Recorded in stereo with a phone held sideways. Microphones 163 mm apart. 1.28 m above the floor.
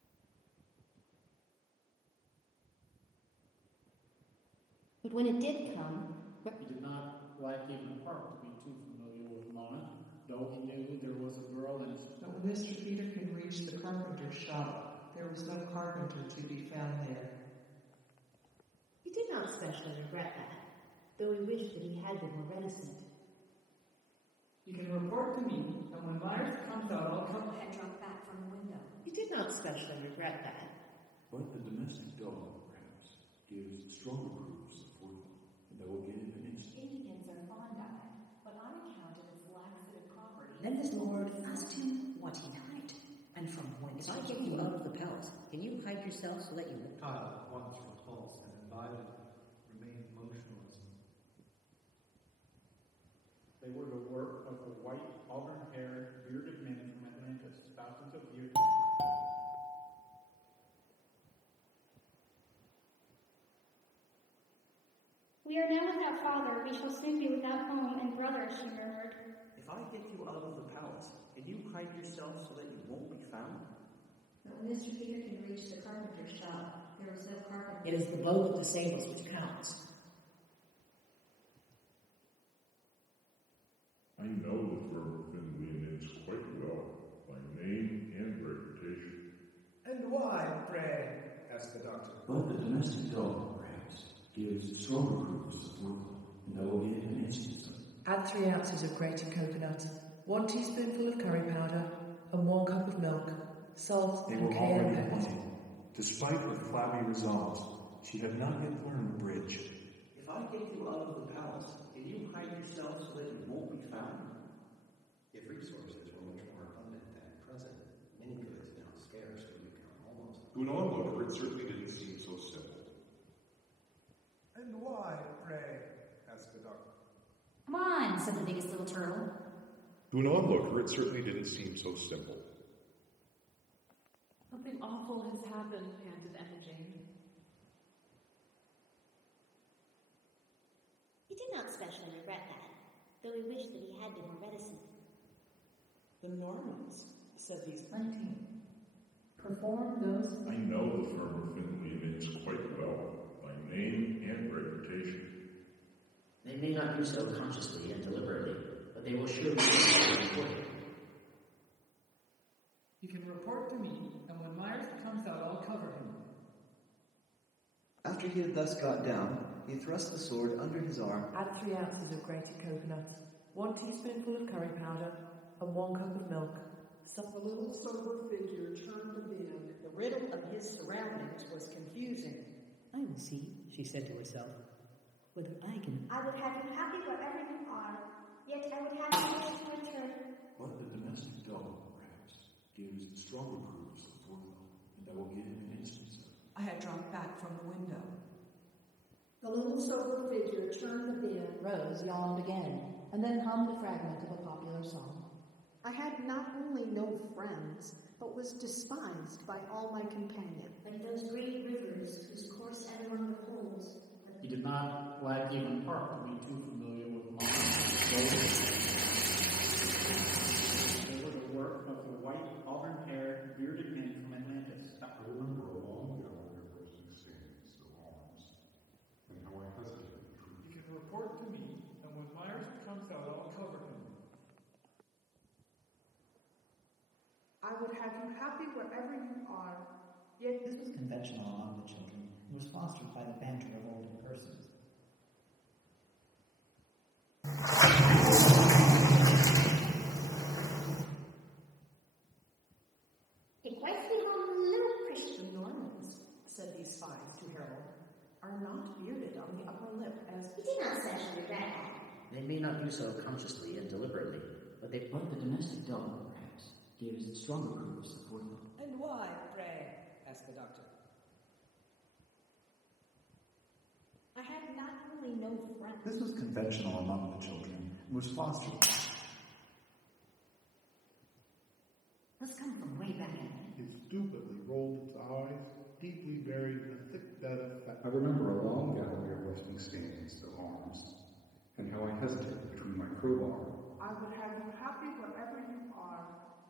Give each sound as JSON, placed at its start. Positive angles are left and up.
{"t": 5.0, "sound": "a woman speaking", "side_deg": 40, "distance_m": 0.8}
{"t": 6.6, "sound": "a man speaking", "side_deg": 60, "distance_m": 1.6}
{"t": 12.2, "sound": "a woman speaking", "side_deg": -25, "distance_m": 1.4}
{"t": 19.1, "sound": "a woman speaking", "side_deg": -45, "distance_m": 0.7}
{"t": 24.7, "sound": "a man speaking", "side_deg": 30, "distance_m": 2.5}
{"t": 27.5, "sound": "a woman speaking", "side_deg": 0, "distance_m": 2.5}
{"t": 29.1, "sound": "a woman speaking", "side_deg": 55, "distance_m": 0.7}
{"t": 31.3, "sound": "a man speaking", "side_deg": -15, "distance_m": 1.9}
{"t": 36.7, "sound": "a woman speaking", "side_deg": 45, "distance_m": 2.0}
{"t": 40.6, "sound": "a woman speaking", "side_deg": 80, "distance_m": 1.3}
{"t": 44.0, "sound": "a woman speaking", "side_deg": 60, "distance_m": 0.5}
{"t": 47.0, "sound": "a man speaking", "side_deg": -10, "distance_m": 2.0}
{"t": 53.6, "sound": "a man speaking", "side_deg": 15, "distance_m": 2.5}
{"t": 58.5, "sound": "a doorbell", "side_deg": -35, "distance_m": 0.5}
{"t": 65.5, "sound": "a woman speaking", "side_deg": 45, "distance_m": 0.9}
{"t": 69.6, "sound": "a woman speaking", "side_deg": 15, "distance_m": 1.2}
{"t": 74.4, "sound": "a woman speaking", "side_deg": 60, "distance_m": 1.9}
{"t": 77.8, "sound": "a woman speaking", "side_deg": 55, "distance_m": 1.0}
{"t": 84.2, "sound": "a man speaking", "side_deg": 65, "distance_m": 0.6}
{"t": 89.8, "sound": "a man speaking", "side_deg": 65, "distance_m": 1.2}
{"t": 92.2, "sound": "a man speaking", "side_deg": 35, "distance_m": 1.9}
{"t": 98.0, "sound": "a woman speaking", "side_deg": -80, "distance_m": 0.9}
{"t": 104.3, "sound": "a man speaking", "side_deg": 65, "distance_m": 1.0}
{"t": 110.2, "sound": "a woman speaking", "side_deg": 85, "distance_m": 3.0}
{"t": 115.3, "sound": "a man speaking", "side_deg": 30, "distance_m": 2.5}
{"t": 120.5, "sound": "a man speaking", "side_deg": 40, "distance_m": 1.9}
{"t": 124.5, "sound": "a man speaking", "side_deg": -20, "distance_m": 1.0}
{"t": 127.7, "sound": "a woman speaking", "side_deg": 0, "distance_m": 1.5}
{"t": 130.1, "sound": "a man speaking", "side_deg": -60, "distance_m": 0.5}
{"t": 134.5, "sound": "a woman speaking", "side_deg": 10, "distance_m": 1.2}
{"t": 141.3, "sound": "a woman speaking", "side_deg": -40, "distance_m": 0.6}
{"t": 146.2, "sound": "a woman speaking", "side_deg": 45, "distance_m": 1.0}
{"t": 147.9, "sound": "a woman speaking", "side_deg": -30, "distance_m": 1.8}
{"t": 150.5, "sound": "a man speaking", "side_deg": 65, "distance_m": 1.2}
{"t": 156.4, "sound": "a man speaking", "side_deg": 75, "distance_m": 2.5}
{"t": 159.6, "sound": "a drill", "side_deg": -50, "distance_m": 1.9}
{"t": 163.0, "sound": "a man speaking", "side_deg": -70, "distance_m": 1.2}
{"t": 168.0, "sound": "a man speaking", "side_deg": 75, "distance_m": 1.0}
{"t": 171.3, "sound": "a woman speaking", "side_deg": -10, "distance_m": 1.0}
{"t": 177.3, "sound": "a woman speaking", "side_deg": 55, "distance_m": 2.5}
{"t": 179.8, "sound": "a woman speaking", "side_deg": 40, "distance_m": 1.1}
{"t": 182.9, "sound": "a man speaking", "side_deg": -45, "distance_m": 0.6}
{"t": 186.1, "sound": "a woman speaking", "side_deg": 45, "distance_m": 1.5}
{"t": 189.1, "sound": "a thud", "side_deg": 10, "distance_m": 2.0}
{"t": 190.6, "sound": "a man speaking", "side_deg": 70, "distance_m": 1.5}
{"t": 196.6, "sound": "a woman speaking", "side_deg": 0, "distance_m": 1.4}
{"t": 199.4, "sound": "a woman speaking", "side_deg": 85, "distance_m": 2.5}
{"t": 201.6, "sound": "a woman speaking", "side_deg": -20, "distance_m": 0.6}
{"t": 205.8, "sound": "a woman speaking", "side_deg": -25, "distance_m": 0.6}
{"t": 210.8, "sound": "a woman speaking", "side_deg": 65, "distance_m": 3.0}
{"t": 214.4, "sound": "a man speaking", "side_deg": 25, "distance_m": 1.6}
{"t": 217.4, "sound": "boiling", "side_deg": -65, "distance_m": 0.9}
{"t": 221.1, "sound": "a man speaking", "side_deg": 55, "distance_m": 2.0}
{"t": 225.2, "sound": "a man speaking", "side_deg": -25, "distance_m": 1.9}
{"t": 230.6, "sound": "a man speaking", "side_deg": 60, "distance_m": 1.3}
{"t": 237.6, "sound": "a woman speaking", "side_deg": -80, "distance_m": 0.9}
{"t": 240.7, "sound": "a man speaking", "side_deg": -50, "distance_m": 0.9}
{"t": 247.4, "sound": "a sliding door", "side_deg": 20, "distance_m": 0.5}
{"t": 253.6, "sound": "a woman speaking", "side_deg": -55, "distance_m": 1.0}
{"t": 255.4, "sound": "a woman speaking", "side_deg": -15, "distance_m": 1.4}
{"t": 260.6, "sound": "a woman speaking", "side_deg": 35, "distance_m": 3.0}
{"t": 262.3, "sound": "a man speaking", "side_deg": 85, "distance_m": 0.9}
{"t": 265.1, "sound": "a man speaking", "side_deg": 30, "distance_m": 0.9}
{"t": 268.8, "sound": "a man speaking", "side_deg": -35, "distance_m": 0.6}
{"t": 274.4, "sound": "a woman speaking", "side_deg": 35, "distance_m": 0.9}
{"t": 276.1, "sound": "a man speaking", "side_deg": 20, "distance_m": 1.0}
{"t": 278.8, "sound": "breaking glass", "side_deg": 15, "distance_m": 1.1}
{"t": 282.4, "sound": "a woman speaking", "side_deg": 10, "distance_m": 1.6}
{"t": 283.8, "sound": "a man speaking", "side_deg": 55, "distance_m": 0.9}
{"t": 288.0, "sound": "a man speaking", "side_deg": 60, "distance_m": 1.5}
{"t": 294.0, "sound": "a woman speaking", "side_deg": 15, "distance_m": 1.9}